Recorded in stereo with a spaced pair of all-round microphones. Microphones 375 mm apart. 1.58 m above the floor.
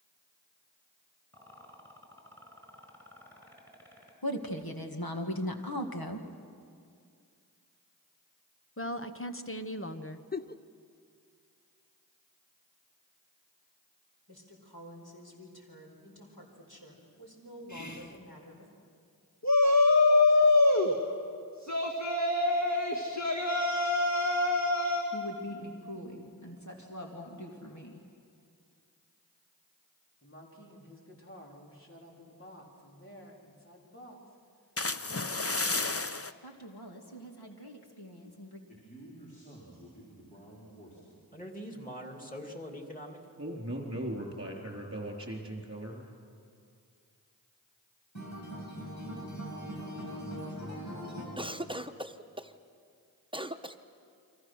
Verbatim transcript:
What a pity it is, Mama, we did not all go. Well, I can't stay any longer. Mister Collins's return into Hertfordshire was no longer a matter of... Woo! Sophie! Sugar! He would meet me cruelly, and such love won't do for me. The Marquis and his guitar were shut up in a box, and there, inside the box... Doctor Wallace, who has had great experience in bringing... If you and your sons will get the brown horses... Under these modern social and economic... Oh, no, no, replied Arabella, changing color.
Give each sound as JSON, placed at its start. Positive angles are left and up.
{"t": 1.3, "sound": "a rattle", "side_deg": -30, "distance_m": 4.0}
{"t": 4.2, "sound": "a woman speaking", "side_deg": 70, "distance_m": 1.9}
{"t": 8.8, "sound": "a woman speaking", "side_deg": 35, "distance_m": 1.0}
{"t": 10.3, "sound": "a giggle", "side_deg": 25, "distance_m": 0.5}
{"t": 14.3, "sound": "a woman speaking", "side_deg": 70, "distance_m": 5.0}
{"t": 17.7, "sound": "whispering", "side_deg": 50, "distance_m": 2.0}
{"t": 19.4, "sound": "a shout", "side_deg": 45, "distance_m": 1.7}
{"t": 25.1, "sound": "a woman speaking", "side_deg": 50, "distance_m": 2.0}
{"t": 30.2, "sound": "a woman speaking", "side_deg": 35, "distance_m": 3.5}
{"t": 34.8, "sound": "a splash", "side_deg": 40, "distance_m": 0.6}
{"t": 36.4, "sound": "a woman speaking", "side_deg": 85, "distance_m": 2.5}
{"t": 38.7, "sound": "a man speaking", "side_deg": 20, "distance_m": 4.5}
{"t": 41.3, "sound": "a man speaking", "side_deg": 20, "distance_m": 2.5}
{"t": 43.4, "sound": "a man speaking", "side_deg": -40, "distance_m": 4.0}
{"t": 48.1, "sound": "a guitar", "side_deg": 50, "distance_m": 6.5}
{"t": 51.4, "sound": "a cough", "side_deg": -15, "distance_m": 0.8}